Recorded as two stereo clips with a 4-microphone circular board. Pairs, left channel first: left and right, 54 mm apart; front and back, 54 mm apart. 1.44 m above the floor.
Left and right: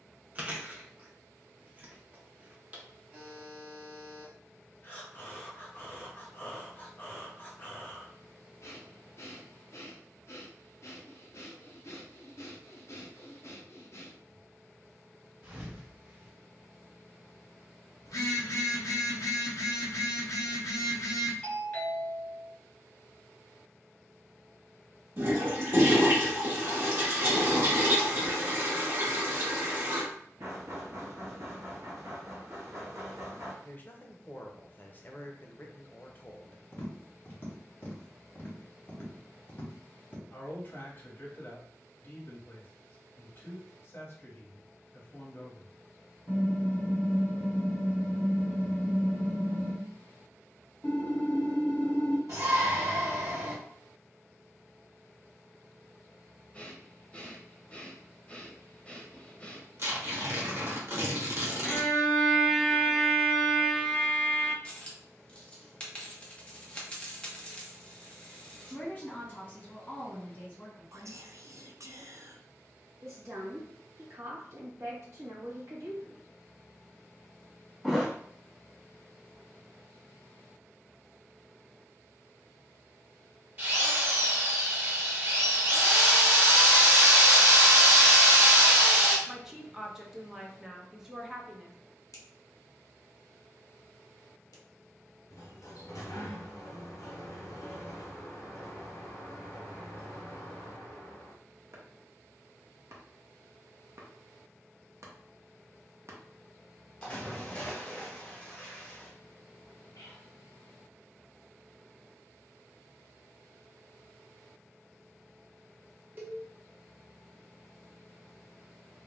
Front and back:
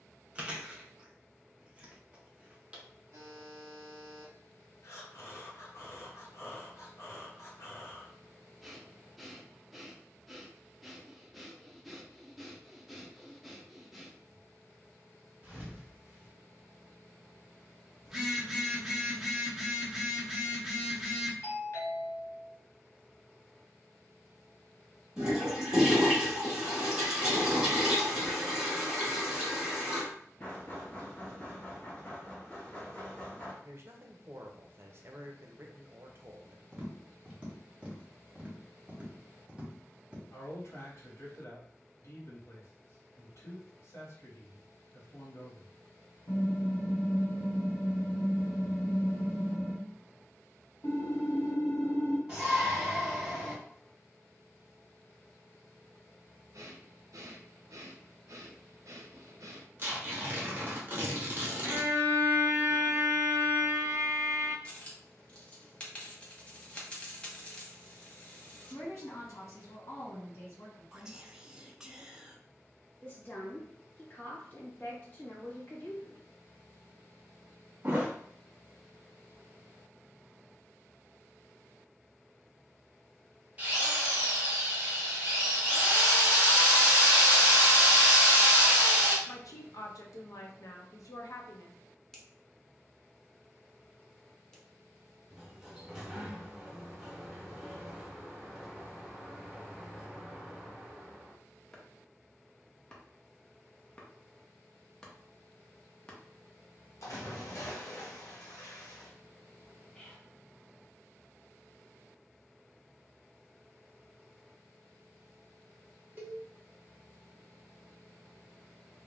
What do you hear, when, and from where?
0.3 s chewing: 125° right, 0.6 m
3.1 s a buzzer: 150° right, 0.9 m
4.8 s breathing: 35° left, 0.7 m
8.6 s breathing: 95° left, 0.5 m
15.4 s a thud: 130° right, 1.2 m
18.1 s a phone buzzing: 100° left, 0.6 m
21.4 s a doorbell: 35° left, 1.4 m
25.2 s a toilet flushing: 105° right, 1.2 m
30.4 s knocking: 55° right, 1.4 m
33.6 s a man speaking: 145° left, 0.5 m
36.7 s tapping: 120° left, 1.0 m
40.3 s a man speaking: 40° left, 1.0 m
46.3 s typing on a keyboard: 35° left, 1.2 m
52.3 s a shout: 105° right, 0.8 m
56.5 s breathing: 160° left, 0.6 m
59.8 s tearing paper: 125° right, 0.9 m
61.6 s a violin: 170° left, 0.7 m
64.7 s a dropped coin: 45° left, 0.7 m
68.7 s a woman speaking: 25° left, 1.4 m
70.9 s whispering: 100° right, 0.5 m
73.0 s a woman speaking: 55° right, 1.3 m
77.8 s a thud: straight behind, 1.0 m
83.6 s a drill: 125° right, 1.3 m
89.3 s a woman speaking: 5° right, 0.6 m
92.1 s a finger snap: 85° left, 0.7 m
95.3 s a sliding door: 100° left, 0.7 m
101.7 s chopping: 70° right, 0.6 m
107.0 s a splash: 25° left, 1.0 m
109.9 s whispering: 75° left, 0.8 m
116.2 s a cowbell: 125° right, 0.7 m